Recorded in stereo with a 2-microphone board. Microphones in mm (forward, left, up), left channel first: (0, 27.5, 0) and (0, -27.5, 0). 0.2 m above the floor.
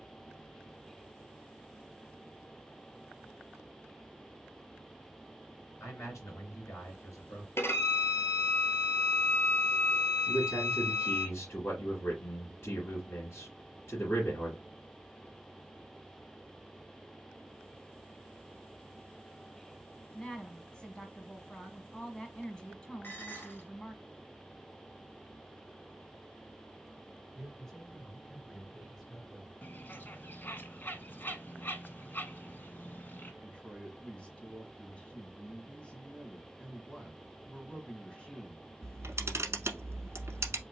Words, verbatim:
I imagine that when he died, he was a broken. You attend to the keys, to what you have written, to your movements, to the ribbon or Madam, said Doctor Bullfrog with all that energy of tone for which he was remarkable. Try at least to lock your machine when you're using nether and web. We're rubbing your shoe.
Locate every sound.
5.8 s a man speaking: 60° left (ahead or behind), 3 m
7.6 s a violin: 50° left (ahead or behind), 0.9 m
10.3 s a man speaking: 55° left (ahead or behind), 2.5 m
20.1 s a woman speaking: 15° left (ahead or behind), 1.2 m
23.0 s dishes clattering: 40° left (ahead or behind), 1.5 m
27.4 s a man speaking: centre (ahead or behind), 2 m
29.6 s a bird: 40° left (ahead or behind), 0.6 m
33.4 s a man speaking: 20° left (ahead or behind), 1.4 m
38.8 s a camera shutter: 55° right (ahead or behind), 1.0 m